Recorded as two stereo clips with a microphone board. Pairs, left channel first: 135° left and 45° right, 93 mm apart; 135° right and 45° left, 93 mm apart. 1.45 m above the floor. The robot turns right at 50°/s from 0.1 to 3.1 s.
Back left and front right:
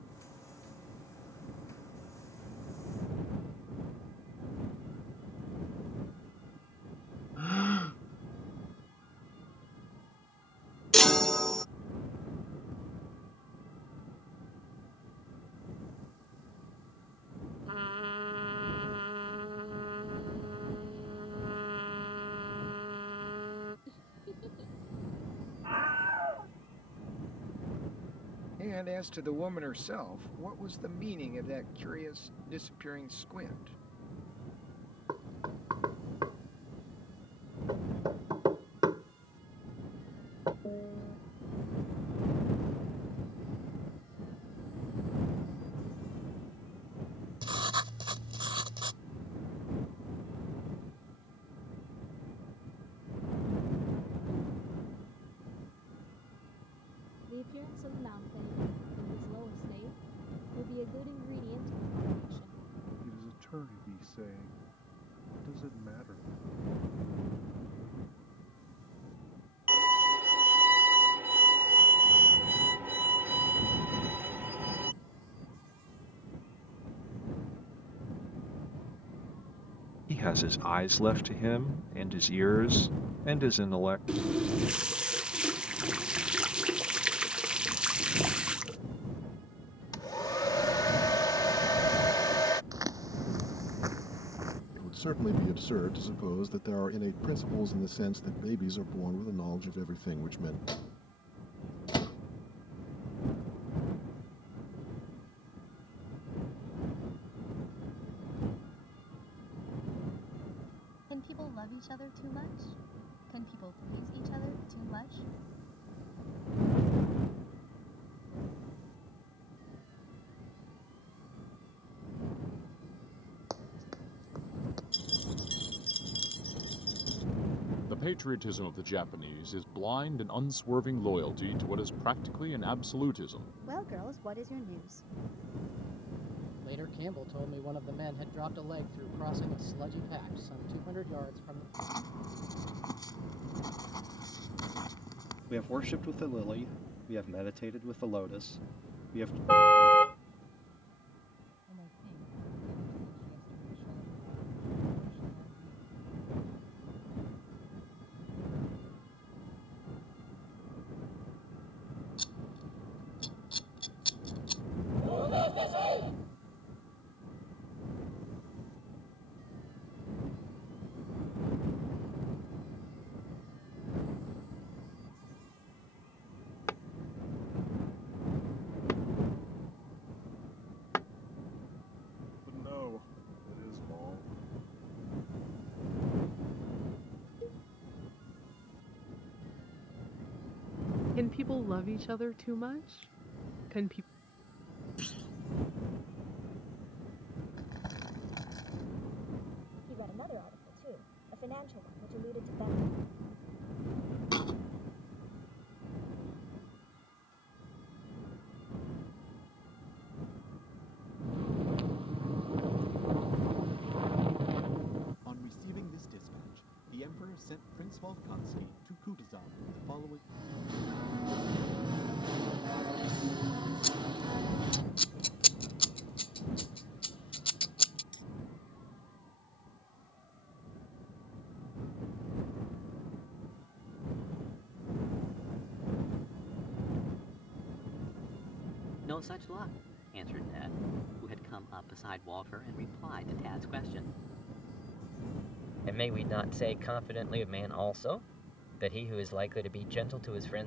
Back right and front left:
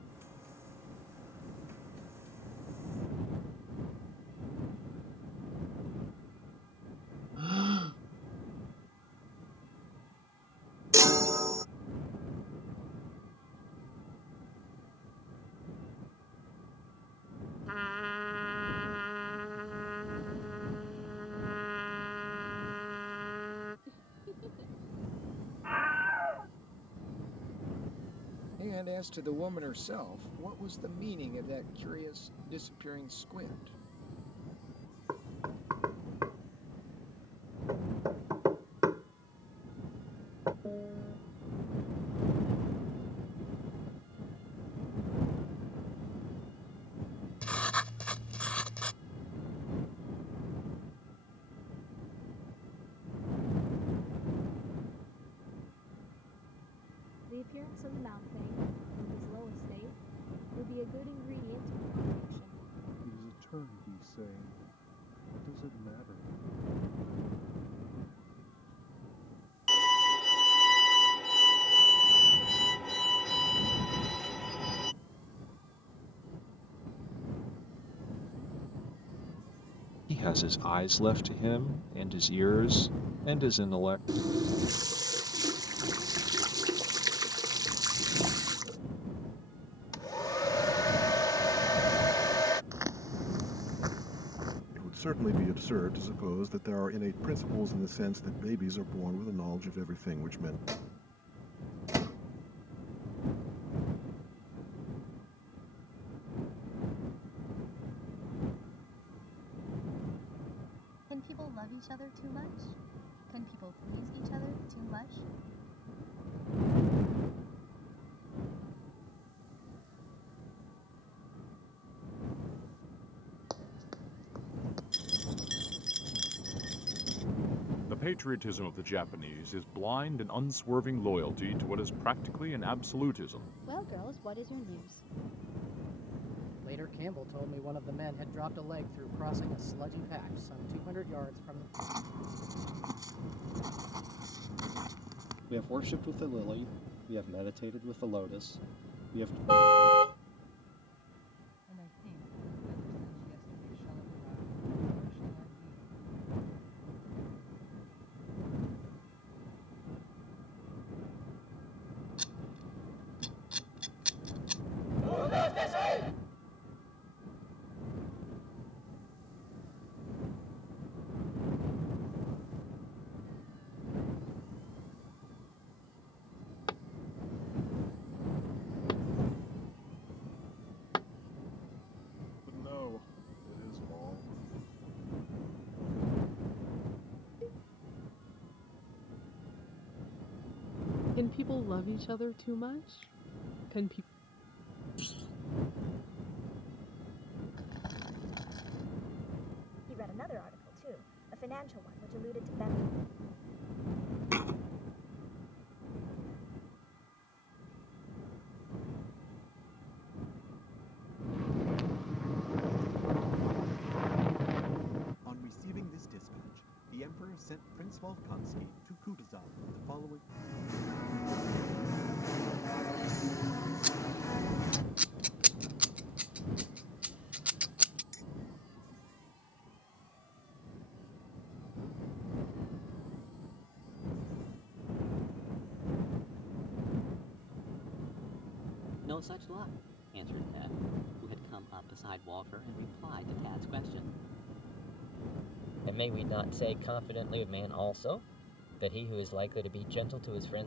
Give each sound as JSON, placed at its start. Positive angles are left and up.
{"t": 7.4, "sound": "a gasp", "azimuth_deg": 65}
{"t": 10.9, "sound": "a chime", "azimuth_deg": 55}
{"t": 17.7, "sound": "a trumpet", "azimuth_deg": -40}
{"t": 23.9, "sound": "a giggle", "azimuth_deg": 120}
{"t": 25.6, "sound": "a scream", "azimuth_deg": -30}
{"t": 28.6, "sound": "a man speaking", "azimuth_deg": 30}
{"t": 35.1, "sound": "knocking", "azimuth_deg": -5}
{"t": 40.6, "sound": "a piano", "azimuth_deg": 130}
{"t": 47.4, "sound": "writing", "azimuth_deg": -60}
{"t": 57.3, "sound": "a woman speaking", "azimuth_deg": -15}
{"t": 63.0, "sound": "a man speaking", "azimuth_deg": -120}
{"t": 69.7, "sound": "a violin", "azimuth_deg": -50}
{"t": 80.1, "sound": "a man speaking", "azimuth_deg": -155}
{"t": 84.1, "sound": "a running tap", "azimuth_deg": 30}
{"t": 89.9, "sound": "a hair dryer", "azimuth_deg": 180}
{"t": 92.7, "sound": "footsteps", "azimuth_deg": -5}
{"t": 94.8, "sound": "a man speaking", "azimuth_deg": 110}
{"t": 100.7, "sound": "a microwave", "azimuth_deg": 100}
{"t": 111.1, "sound": "a woman speaking", "azimuth_deg": 95}
{"t": 123.5, "sound": "running footsteps", "azimuth_deg": 5}
{"t": 124.9, "sound": "keys jangling", "azimuth_deg": 130}
{"t": 127.9, "sound": "a man speaking", "azimuth_deg": 165}
{"t": 133.7, "sound": "a woman speaking", "azimuth_deg": -100}
{"t": 136.6, "sound": "a man speaking", "azimuth_deg": -10}
{"t": 141.7, "sound": "writing", "azimuth_deg": 90}
{"t": 145.5, "sound": "a man speaking", "azimuth_deg": 55}
{"t": 149.5, "sound": "a car horn", "azimuth_deg": 65}
{"t": 151.7, "sound": "a woman speaking", "azimuth_deg": -45}
{"t": 162.2, "sound": "scissors", "azimuth_deg": 125}
{"t": 165.0, "sound": "a shout", "azimuth_deg": -45}
{"t": 176.7, "sound": "a clap", "azimuth_deg": -165}
{"t": 182.5, "sound": "a man speaking", "azimuth_deg": -95}
{"t": 187.4, "sound": "a cowbell", "azimuth_deg": 150}
{"t": 191.2, "sound": "a woman speaking", "azimuth_deg": -120}
{"t": 193.0, "sound": "a finger snap", "azimuth_deg": 145}
{"t": 195.0, "sound": "a clunk", "azimuth_deg": -145}
{"t": 197.6, "sound": "crumpling", "azimuth_deg": -175}
{"t": 199.9, "sound": "a woman speaking", "azimuth_deg": -40}
{"t": 204.3, "sound": "a thud", "azimuth_deg": 105}
{"t": 211.2, "sound": "snoring", "azimuth_deg": -45}
{"t": 215.2, "sound": "a man speaking", "azimuth_deg": 170}
{"t": 220.3, "sound": "singing", "azimuth_deg": -80}
{"t": 223.8, "sound": "scissors", "azimuth_deg": 120}
{"t": 228.1, "sound": "keys jangling", "azimuth_deg": 170}
{"t": 239.1, "sound": "a man speaking", "azimuth_deg": 55}
{"t": 245.9, "sound": "a man speaking", "azimuth_deg": -145}